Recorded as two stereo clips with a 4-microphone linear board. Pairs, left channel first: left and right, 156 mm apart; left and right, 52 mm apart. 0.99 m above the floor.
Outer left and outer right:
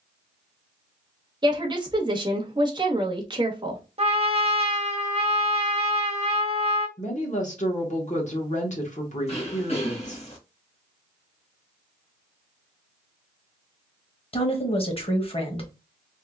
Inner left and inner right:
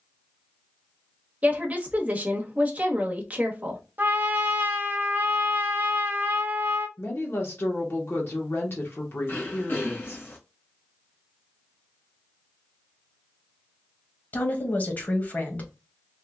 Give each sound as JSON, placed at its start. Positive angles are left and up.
{"t": 1.4, "sound": "a woman speaking", "side_deg": -30, "distance_m": 1.0}
{"t": 4.0, "sound": "a trumpet", "side_deg": -40, "distance_m": 0.7}
{"t": 7.0, "sound": "a woman speaking", "side_deg": 50, "distance_m": 1.2}
{"t": 9.3, "sound": "throat clearing", "side_deg": 45, "distance_m": 1.0}
{"t": 14.3, "sound": "a woman speaking", "side_deg": 40, "distance_m": 1.1}